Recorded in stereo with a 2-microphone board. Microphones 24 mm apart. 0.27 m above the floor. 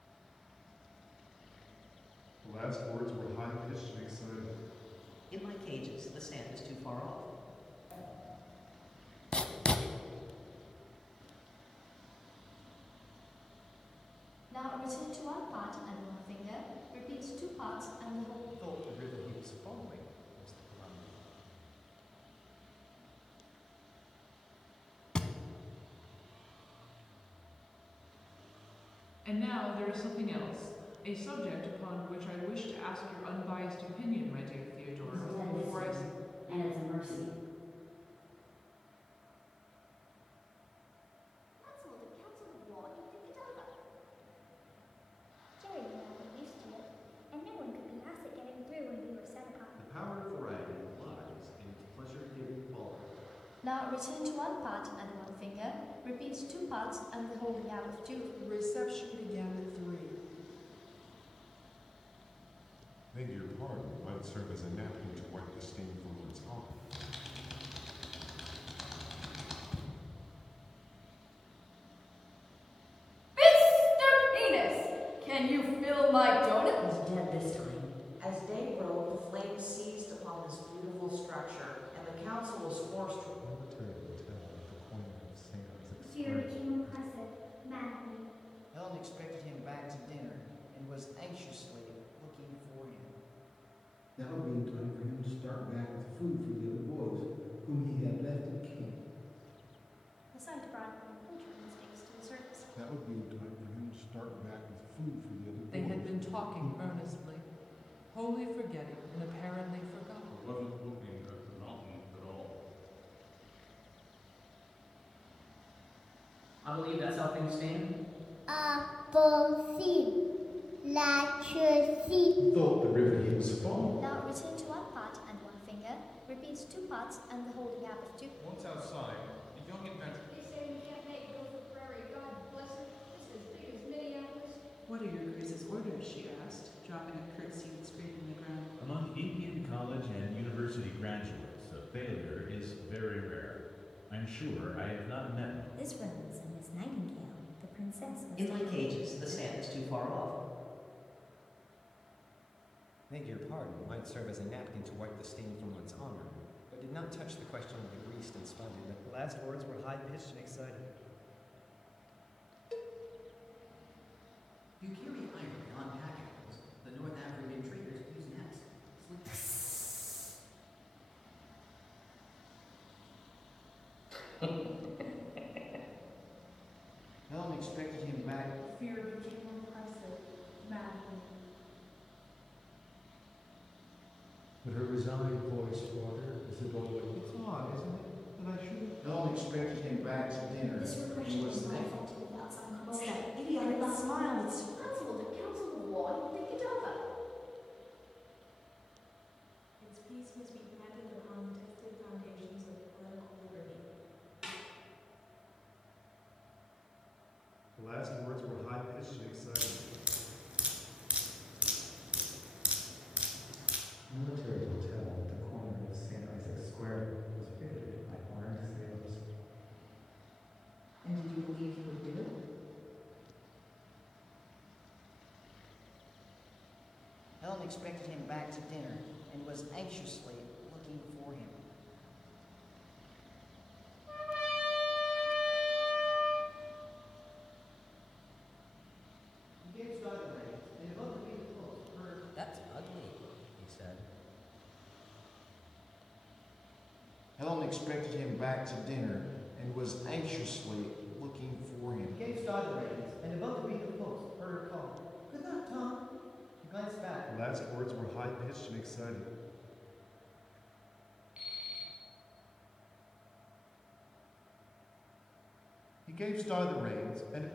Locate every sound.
2.4 s a man speaking: 25° left (ahead or behind), 2.5 m; by 4.6 s 45° right (ahead or behind), 2.5 m
5.3 s a man speaking: 25° left (ahead or behind), 1.8 m
7.9 s a pop: 45° left (ahead or behind), 3 m
9.3 s writing: 55° left (ahead or behind), 0.6 m
14.5 s a woman speaking: 5° right (ahead or behind), 2 m
18.5 s a man speaking: 30° left (ahead or behind), 1.4 m
25.1 s a thud: 40° left (ahead or behind), 0.6 m
29.2 s a woman speaking: 30° left (ahead or behind), 2.5 m
35.0 s a woman speaking: 75° right (ahead or behind), 4 m
41.6 s a woman speaking: 25° left (ahead or behind), 2.5 m
45.6 s a woman speaking: 25° right (ahead or behind), 1.0 m
49.8 s a man speaking: 5° right (ahead or behind), 3 m
53.6 s a woman speaking: 25° right (ahead or behind), 1.5 m
58.4 s a woman speaking: 15° left (ahead or behind), 1.2 m
63.1 s a man speaking: 25° left (ahead or behind), 1.5 m
66.7 s typing on a keyboard: 10° right (ahead or behind), 1.3 m
73.4 s a shout: 30° right (ahead or behind), 2 m
76.8 s a woman speaking: 20° left (ahead or behind), 1.4 m
78.2 s a woman speaking: 60° right (ahead or behind), 3 m
83.4 s a man speaking: 20° left (ahead or behind), 1.6 m
86.0 s a woman speaking: 35° right (ahead or behind), 3.5 m
88.7 s a man speaking: 20° right (ahead or behind), 1.3 m
94.2 s a man speaking: 25° left (ahead or behind), 3.5 m
100.3 s a woman speaking: centre (ahead or behind), 1.8 m
102.8 s a man speaking: 30° right (ahead or behind), 1.1 m
105.7 s a woman speaking: centre (ahead or behind), 1.1 m
110.3 s a man speaking: 5° left (ahead or behind), 2.5 m
116.6 s a man speaking: 55° right (ahead or behind), 3.5 m
118.5 s singing: 55° right (ahead or behind), 0.7 m
122.4 s a man speaking: 55° left (ahead or behind), 2.5 m
124.0 s a woman speaking: 5° right (ahead or behind), 1.0 m
128.4 s a man speaking: centre (ahead or behind), 1.6 m
130.3 s a woman speaking: 70° right (ahead or behind), 3.5 m
134.9 s a woman speaking: 25° left (ahead or behind), 2.5 m
138.8 s a man speaking: 30° left (ahead or behind), 1.1 m
145.8 s a woman speaking: 10° left (ahead or behind), 1.5 m
148.4 s a man speaking: centre (ahead or behind), 1.6 m
153.1 s a man speaking: 25° left (ahead or behind), 1.1 m
159.1 s a man speaking: 5° right (ahead or behind), 0.9 m
162.7 s a cowbell: 20° left (ahead or behind), 0.7 m
164.8 s a man speaking: 20° right (ahead or behind), 3 m
169.2 s a hiss: 15° right (ahead or behind), 2 m
174.1 s laughter: 25° left (ahead or behind), 1.2 m
177.3 s a man speaking: 40° left (ahead or behind), 1.7 m
178.6 s a woman speaking: 10° right (ahead or behind), 1.8 m
184.6 s a man speaking: 15° right (ahead or behind), 1.1 m
187.2 s a man speaking: 50° left (ahead or behind), 1.9 m
189.0 s a man speaking: 55° right (ahead or behind), 3.5 m
190.8 s a woman speaking: 5° left (ahead or behind), 4 m
192.9 s a woman speaking: 30° right (ahead or behind), 2.5 m
194.7 s a woman speaking: 45° right (ahead or behind), 3.5 m
199.8 s a woman speaking: 5° left (ahead or behind), 3 m
204.4 s a snare drum: 35° right (ahead or behind), 3 m
207.8 s a man speaking: 5° left (ahead or behind), 2.5 m
209.6 s dripping: 75° right (ahead or behind), 1.2 m
214.1 s a man speaking: 35° right (ahead or behind), 4 m
221.0 s a woman speaking: 20° left (ahead or behind), 3.5 m
227.4 s a man speaking: 35° left (ahead or behind), 1.1 m
234.1 s a trumpet: 80° right, 3.5 m
239.6 s a man speaking: 35° right (ahead or behind), 3 m
242.3 s a man speaking: 25° left (ahead or behind), 1.0 m
247.4 s a man speaking: 20° left (ahead or behind), 1.3 m
252.1 s a man speaking: 20° right (ahead or behind), 1.5 m
257.3 s a man speaking: 20° left (ahead or behind), 1.5 m
261.4 s an alarm clock: 60° right (ahead or behind), 3 m
266.1 s a man speaking: 40° left (ahead or behind), 1.2 m